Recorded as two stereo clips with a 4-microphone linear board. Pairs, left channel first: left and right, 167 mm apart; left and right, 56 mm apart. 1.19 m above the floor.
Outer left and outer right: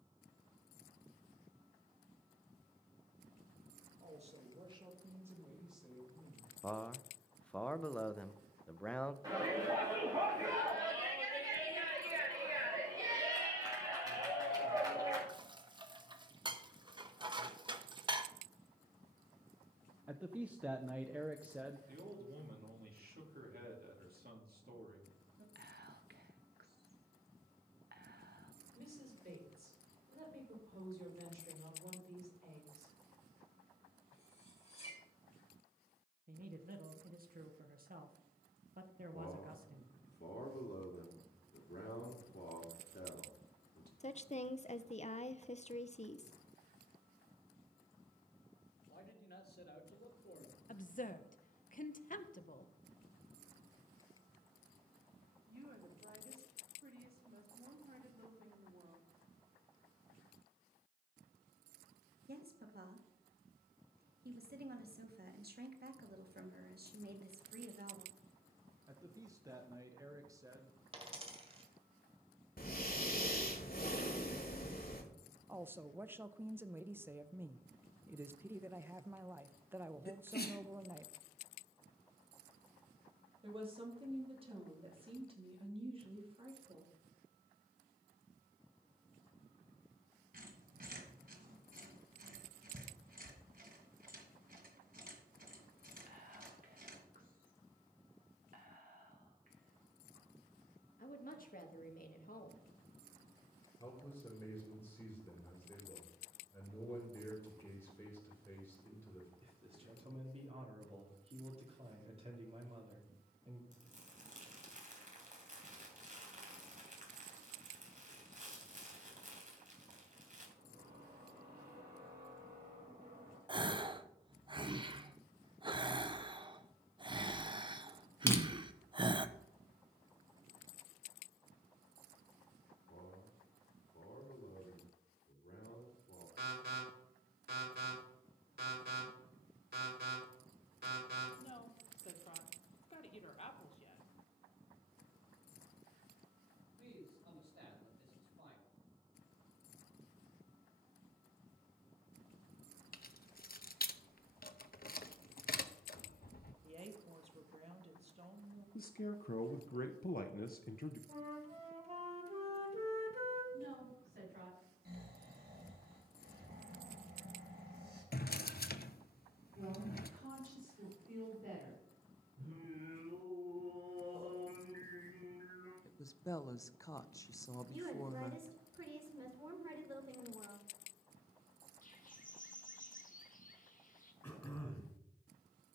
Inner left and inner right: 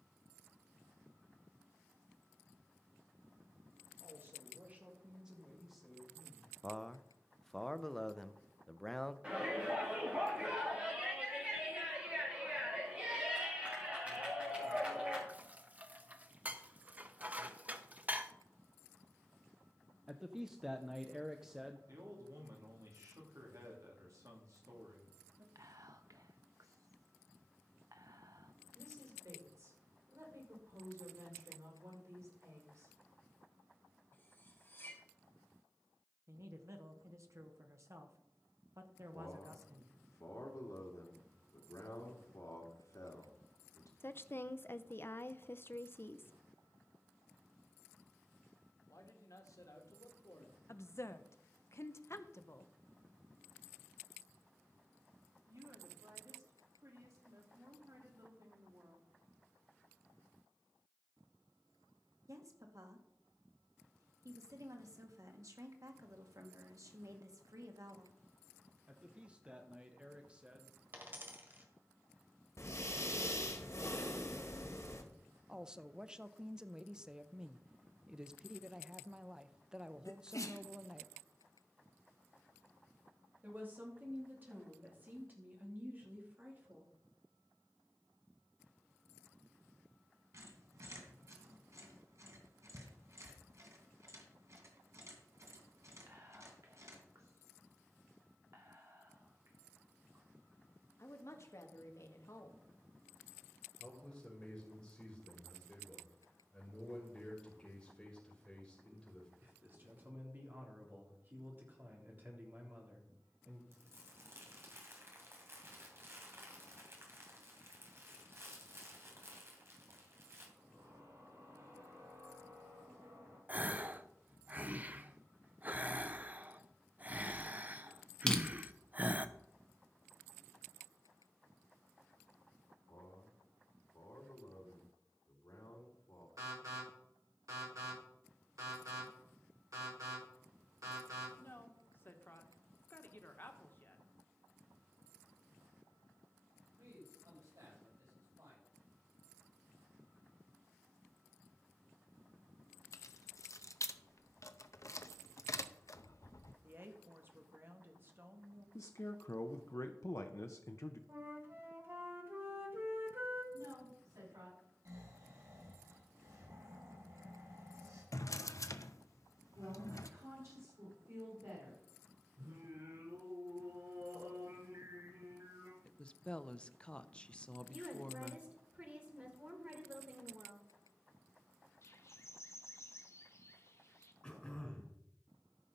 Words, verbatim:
Also, what shall kings and ladies say of me? Far, far below them, the brown... At the feast that night, Eric said, "The old woman only shook her head at her son's story." Alex. Missus Bates, let me propose a venturing on one of these eggs. They needed little, it is true, for herself, but there was far, Augustine. Far below them, the brown fog fell. Such things as the eye of history sees. Why did he not set out to look for them? Absurd. Contemptible. You are the brightest, prettiest, most warm-hearted little thing in the world. Yes, Papa. He was sitting on the sofa and shrank back a little from her as she made this free avowal. At the feast that night, Eric said, "Also, what shall queens and ladies say of me? It is pity that I have my life, that I will hold so noble a knight." There was something in the tone that seemed to me unusually frightful. I would much rather remain at home. Helpless amazement seized them as they looked, and no one dared to gaze face to face into the... If this gentleman be honorable, he will decline attending my mother. And... No, said Trot. Gotta eat our apples yet. Please understand that this is fine. The acorns were ground in stone mill. The Scarecrow, with great politeness, introduced. No, said Trot. Well, my conscience will feel better. It was Bella's cot she saw before her. You are the brightest, prettiest, most warm-hearted little thing in the world.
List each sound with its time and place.
4.0 s a woman speaking: 45° right (ahead or behind), 2 m; by 6.5 s 10° left (ahead or behind), 3 m
6.6 s a man speaking: 5° left (ahead or behind), 0.6 m
9.2 s a shout: 25° right (ahead or behind), 3 m
15.3 s dishes clattering: 30° right (ahead or behind), 0.7 m
20.1 s a man speaking: 10° right (ahead or behind), 0.6 m
21.9 s a man speaking: 65° right (ahead or behind), 2.5 m
25.6 s whispering: 80° right, 0.9 m
28.7 s a woman speaking: 70° right (ahead or behind), 4.5 m
34.1 s cutlery clinking: 40° left (ahead or behind), 4.5 m
36.3 s a man speaking: 60° right (ahead or behind), 1.2 m
39.1 s a man speaking: 85° left, 2.5 m
44.0 s a woman speaking: 40° left (ahead or behind), 0.5 m
48.9 s a man speaking: 75° left (ahead or behind), 1.9 m
50.7 s a woman speaking: 55° left (ahead or behind), 0.7 m
55.5 s a woman speaking: 70° right (ahead or behind), 3 m
62.3 s a woman speaking: 70° right (ahead or behind), 1.7 m
68.9 s a man speaking: 20° right (ahead or behind), 1.0 m
70.9 s a dropped coin: 35° right (ahead or behind), 1.8 m
72.6 s breathing: 60° left (ahead or behind), 1.6 m
75.5 s a woman speaking: 15° right (ahead or behind), 0.6 m
80.0 s a sneeze: 70° left (ahead or behind), 1.2 m
83.4 s a woman speaking: 35° right (ahead or behind), 3 m
90.3 s a squeak: 60° right (ahead or behind), 2 m
96.1 s whispering: 55° right (ahead or behind), 3 m
101.0 s a woman speaking: 60° left (ahead or behind), 1.6 m
103.8 s a man speaking: 20° left (ahead or behind), 4.5 m
109.4 s a man speaking: 35° right (ahead or behind), 3 m
113.7 s crumpling: 50° right (ahead or behind), 3 m
120.6 s a squeak: 65° right (ahead or behind), 5.5 m
123.5 s a gasp: 30° right (ahead or behind), 0.6 m
128.3 s crushing: 15° left (ahead or behind), 1.1 m
132.9 s a man speaking: 75° left (ahead or behind), 3.5 m
136.4 s an alarm: 80° right, 5.5 m
141.4 s a woman speaking: 40° left (ahead or behind), 1.3 m
146.8 s a man speaking: 85° right, 6 m
152.9 s keys jangling: 65° left (ahead or behind), 0.6 m
156.6 s a woman speaking: 40° right (ahead or behind), 1.3 m
158.8 s a man speaking: 65° left (ahead or behind), 0.6 m
161.1 s a flute: 40° right (ahead or behind), 1.6 m
163.5 s a woman speaking: 85° right, 7.5 m
164.8 s snoring: 75° right (ahead or behind), 6.5 m
168.1 s a drawer: 70° left (ahead or behind), 0.6 m
169.6 s a woman speaking: 55° right (ahead or behind), 3.5 m
172.4 s singing: 65° right (ahead or behind), 6 m
175.8 s a woman speaking: 20° left (ahead or behind), 0.5 m
177.7 s a woman speaking: 30° right (ahead or behind), 1.6 m
181.8 s a bird: 55° left (ahead or behind), 0.9 m
184.2 s throat clearing: 15° left (ahead or behind), 4.5 m